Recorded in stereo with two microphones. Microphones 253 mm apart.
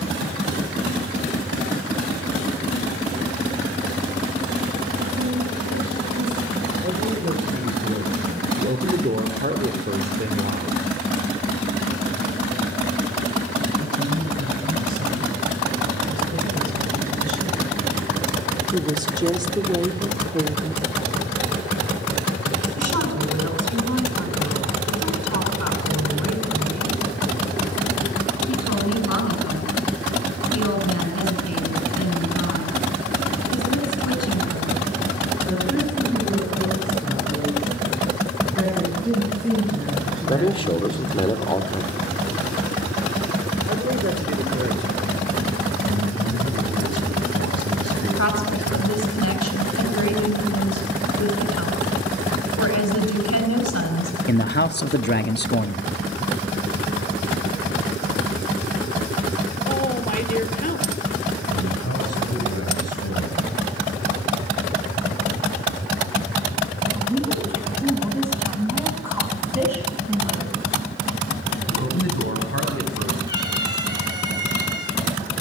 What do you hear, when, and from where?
5.0 s a woman speaking: 80° right, 5 m
6.8 s a man speaking: 45° right (ahead or behind), 3 m
8.6 s a man speaking: 40° right (ahead or behind), 1.5 m
13.8 s a woman speaking: 65° right (ahead or behind), 4 m
18.7 s a woman speaking: 15° right (ahead or behind), 1.5 m
22.8 s a woman speaking: 85° right, 7.5 m
28.5 s a woman speaking: 70° left (ahead or behind), 7 m
35.5 s a woman speaking: 5° right (ahead or behind), 7.5 m
40.3 s a man speaking: 20° left (ahead or behind), 1.6 m
43.7 s a man speaking: 50° right (ahead or behind), 3 m
45.9 s a man speaking: 70° right (ahead or behind), 5.5 m
48.0 s a woman speaking: 75° left (ahead or behind), 4.5 m
54.3 s a man speaking: 40° left (ahead or behind), 0.9 m
59.7 s a woman speaking: 35° left (ahead or behind), 2.5 m
61.5 s a man speaking: 80° left, 10 m
67.0 s a woman speaking: 10° right (ahead or behind), 5.5 m
71.7 s a man speaking: 60° left (ahead or behind), 5 m
73.3 s a cat meowing: 15° right (ahead or behind), 4 m